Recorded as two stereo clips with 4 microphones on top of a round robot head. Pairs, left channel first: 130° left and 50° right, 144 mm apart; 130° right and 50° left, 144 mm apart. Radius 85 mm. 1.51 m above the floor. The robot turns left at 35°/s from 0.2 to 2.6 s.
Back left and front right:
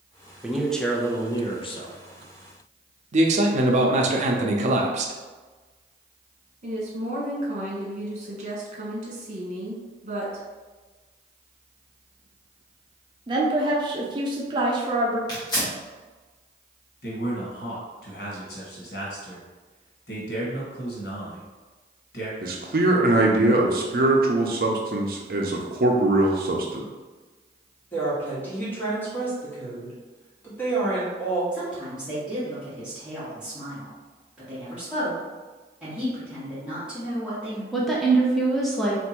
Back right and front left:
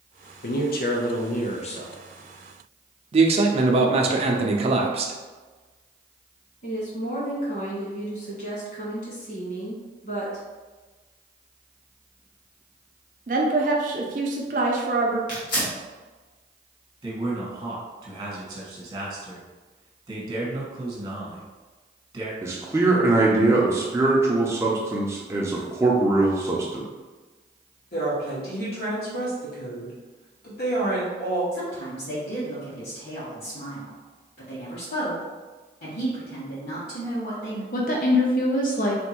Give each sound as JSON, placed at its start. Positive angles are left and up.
{"t": 0.4, "sound": "a man speaking", "azimuth_deg": -130, "distance_m": 0.6}
{"t": 3.1, "sound": "a man speaking", "azimuth_deg": -5, "distance_m": 0.6}
{"t": 6.6, "sound": "a woman speaking", "azimuth_deg": -90, "distance_m": 1.5}
{"t": 13.3, "sound": "a woman speaking", "azimuth_deg": 10, "distance_m": 0.7}
{"t": 15.3, "sound": "tearing paper", "azimuth_deg": -165, "distance_m": 1.5}
{"t": 17.0, "sound": "a man speaking", "azimuth_deg": 110, "distance_m": 1.5}
{"t": 22.4, "sound": "a man speaking", "azimuth_deg": -25, "distance_m": 0.6}
{"t": 27.9, "sound": "a woman speaking", "azimuth_deg": -150, "distance_m": 2.0}
{"t": 31.5, "sound": "a woman speaking", "azimuth_deg": -135, "distance_m": 1.8}
{"t": 37.7, "sound": "a woman speaking", "azimuth_deg": -140, "distance_m": 0.6}